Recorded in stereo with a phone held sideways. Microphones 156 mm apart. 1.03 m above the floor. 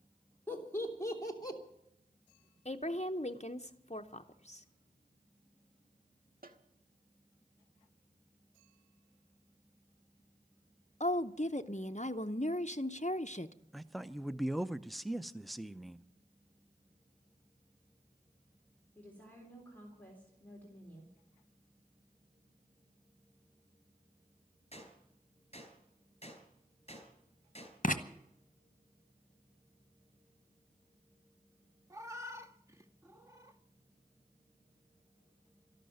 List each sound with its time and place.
0.5 s laughter: 15° left (ahead or behind), 4 m; by 1.6 s 30° left (ahead or behind), 3 m
2.6 s a woman speaking: 45° left (ahead or behind), 0.7 m
6.4 s a snare drum: 70° right (ahead or behind), 1.5 m
11.0 s a woman speaking: 50° left (ahead or behind), 0.7 m
13.7 s a man speaking: centre (ahead or behind), 0.6 m
18.9 s a woman speaking: 10° left (ahead or behind), 3.5 m
24.7 s a gunshot: 40° left (ahead or behind), 4 m
27.8 s writing: 55° left (ahead or behind), 1.2 m
31.9 s a cat meowing: 20° right (ahead or behind), 0.8 m